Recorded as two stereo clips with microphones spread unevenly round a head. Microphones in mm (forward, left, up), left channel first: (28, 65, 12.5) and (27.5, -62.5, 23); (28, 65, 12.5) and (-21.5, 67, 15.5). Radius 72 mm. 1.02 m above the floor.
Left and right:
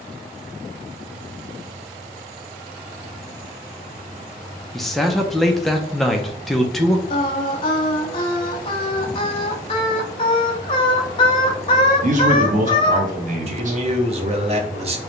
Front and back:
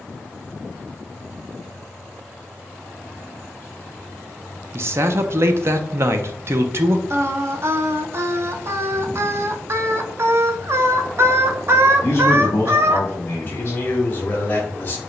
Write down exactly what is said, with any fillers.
He sat up late that night till two. These were the most powerful mages. He mused relentlessly.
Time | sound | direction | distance
4.7 | a man speaking | 175° left | 0.5 m
7.1 | singing | 150° left | 0.6 m
12.0 | a man speaking | 65° right | 1.0 m
13.5 | a man speaking | 60° right | 0.9 m